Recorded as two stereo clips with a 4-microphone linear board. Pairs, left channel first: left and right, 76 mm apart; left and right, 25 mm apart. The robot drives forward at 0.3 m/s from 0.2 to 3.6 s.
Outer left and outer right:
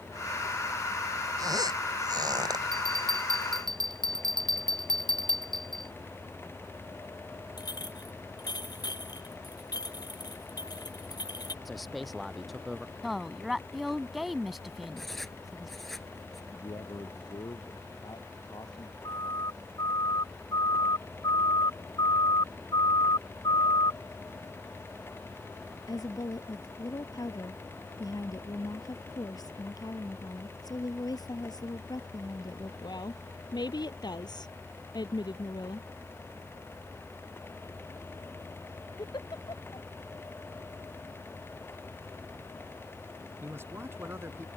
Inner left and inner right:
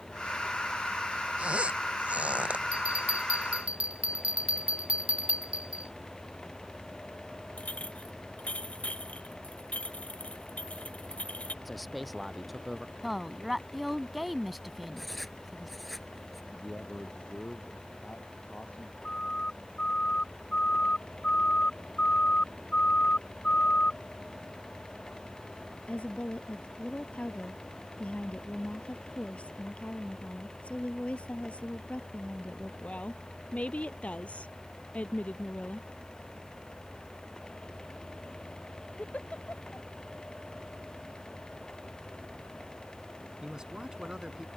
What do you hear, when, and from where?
1.4 s a squeak: 55° right (ahead or behind); by 2.6 s 60° right (ahead or behind)
2.7 s a bell: 60° right (ahead or behind); by 5.9 s 65° right (ahead or behind)
7.6 s a clink: 65° left (ahead or behind)
11.7 s a man speaking: centre (ahead or behind)
13.0 s a woman speaking: centre (ahead or behind)
15.0 s writing: centre (ahead or behind)
16.5 s a man speaking: 65° left (ahead or behind)
19.1 s a siren: 50° left (ahead or behind); by 23.9 s 65° left (ahead or behind)
25.9 s a woman speaking: 60° left (ahead or behind)
32.8 s a woman speaking: 65° left (ahead or behind)
39.0 s a giggle: 80° left
43.4 s a man speaking: 35° right (ahead or behind)